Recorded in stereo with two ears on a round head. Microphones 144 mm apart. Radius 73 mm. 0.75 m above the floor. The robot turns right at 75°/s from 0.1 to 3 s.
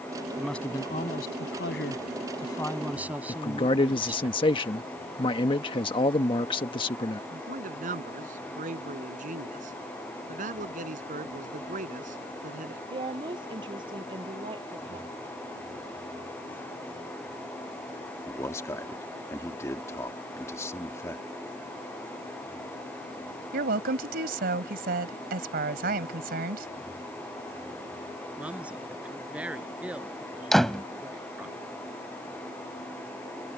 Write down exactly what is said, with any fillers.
It must have been almost a pleasure to find oneself so regarded as a sensation. My image has all the marks of the supernatural. In point of numbers, bravery, and genius, the Battle of Gettysburg was the greatest that had... They are most interesting and delightful. He was guided, and he did talk, and to some effect. You're welcome to do so, he said, as far as I am concerned. Mumsy looked very ill.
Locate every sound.
0.4 s a man speaking: 5° right; by 4.3 s 170° right
3.3 s a man speaking: 35° left (ahead or behind)
7.3 s a man speaking: 55° right (ahead or behind)
12.9 s a woman speaking: 30° right (ahead or behind)
18.3 s a man speaking: 20° left (ahead or behind)
23.5 s a woman speaking: 65° right (ahead or behind)
28.4 s a woman speaking: 10° right (ahead or behind)
30.5 s a door slam: centre (ahead or behind)